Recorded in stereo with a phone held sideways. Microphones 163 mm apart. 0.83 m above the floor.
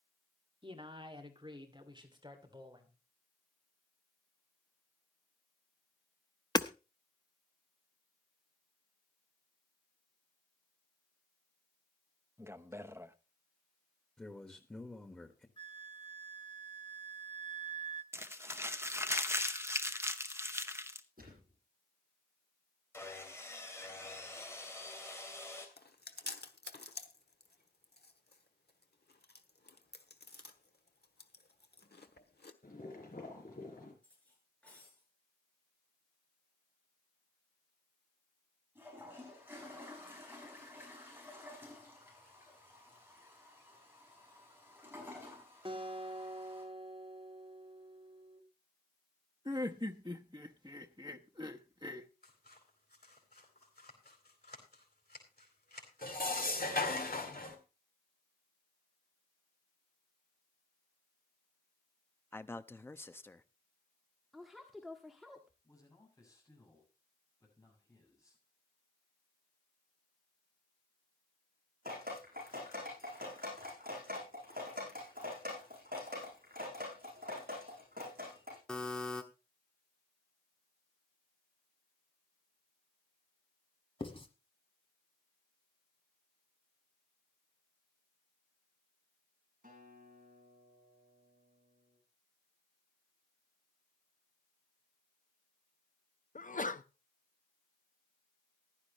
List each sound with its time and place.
0.6 s a man speaking: 30° right (ahead or behind), 1.9 m; by 2.9 s 25° right (ahead or behind), 3.5 m
6.5 s hammering: 25° left (ahead or behind), 0.7 m
12.4 s a man speaking: 15° right (ahead or behind), 0.8 m
14.2 s a man speaking: 5° left (ahead or behind), 1.3 m
15.6 s a flute: 30° left (ahead or behind), 1.5 m
18.1 s crumpling: 15° right (ahead or behind), 0.9 m
21.2 s a thud: 60° right (ahead or behind), 9.5 m
22.9 s sawing: 15° left (ahead or behind), 3 m
25.8 s chewing: 85° left, 1.2 m
32.6 s boiling: 60° left (ahead or behind), 4.5 m
34.0 s cutlery clinking: 10° left (ahead or behind), 7.5 m
38.8 s a toilet flushing: 15° right (ahead or behind), 5 m
45.6 s a guitar: 35° right (ahead or behind), 2.5 m
49.5 s laughter: 30° right (ahead or behind), 0.8 m
52.2 s scissors: 75° left (ahead or behind), 4 m
56.0 s dishes clattering: 65° left (ahead or behind), 1.9 m
62.3 s a man speaking: 15° left (ahead or behind), 0.7 m
64.3 s a woman speaking: centre (ahead or behind), 1.4 m
65.6 s a man speaking: 20° left (ahead or behind), 7 m
71.8 s dripping: 65° right (ahead or behind), 9 m
78.7 s a buzzer: 5° left (ahead or behind), 1.1 m
84.0 s writing: 35° left (ahead or behind), 1.3 m
89.6 s a guitar: 60° right (ahead or behind), 4.5 m
96.3 s a sneeze: 55° left (ahead or behind), 0.6 m